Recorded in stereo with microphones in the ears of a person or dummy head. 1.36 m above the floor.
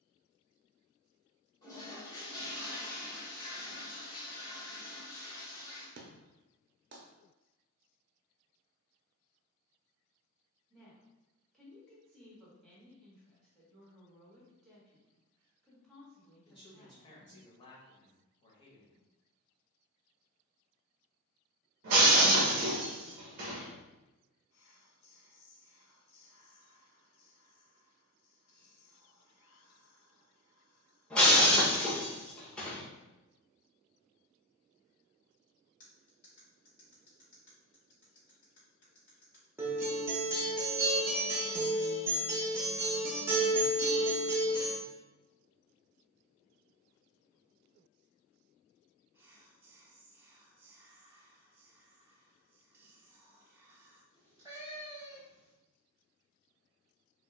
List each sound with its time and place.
1.6 s a toilet flushing: 30° left (ahead or behind), 1.4 m
6.0 s an explosion: 55° right (ahead or behind), 0.6 m
10.7 s a woman speaking: centre (ahead or behind), 1.3 m
16.4 s a man speaking: 30° left (ahead or behind), 1.1 m
21.8 s breaking glass: 50° right (ahead or behind), 1.0 m
24.5 s whispering: 80° left, 1.0 m
31.1 s breaking glass: 10° left (ahead or behind), 0.8 m
35.8 s cutlery clinking: 50° left (ahead or behind), 1.6 m
39.6 s a guitar: 20° right (ahead or behind), 0.5 m
49.1 s whispering: 10° right (ahead or behind), 0.9 m
54.1 s a cat meowing: 15° right (ahead or behind), 1.8 m